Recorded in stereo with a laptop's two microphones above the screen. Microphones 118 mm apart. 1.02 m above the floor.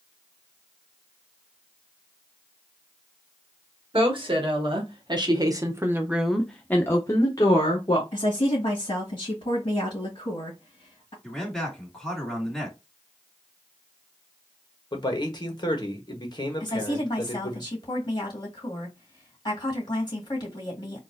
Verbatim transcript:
Go, said Ella, as she hastened from the room and opened the door while... As I seated myself and she poured me out a liqueur... He ran back and caught her around the neck. But by eighteen thirty, it became apparent... As I seated myself would... and she poured me out a liqueur, I caught her glancing furtively at me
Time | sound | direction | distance
3.9 | a woman speaking | 50° right (ahead or behind) | 1.4 m
8.1 | a woman speaking | 45° left (ahead or behind) | 1.6 m
11.2 | a man speaking | 5° left (ahead or behind) | 2.5 m
14.9 | a man speaking | 35° left (ahead or behind) | 1.2 m
16.6 | a woman speaking | 40° left (ahead or behind) | 2 m